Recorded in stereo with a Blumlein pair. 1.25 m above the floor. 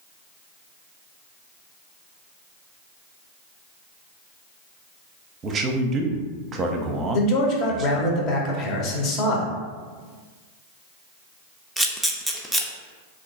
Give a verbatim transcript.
What shall we do? Try to go on? The George got round at the back of Harris and saw it.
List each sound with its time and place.
5.4 s a man speaking: 25° right, 0.7 m
7.1 s a man speaking: 35° left, 0.9 m
11.8 s a camera shutter: straight ahead, 0.5 m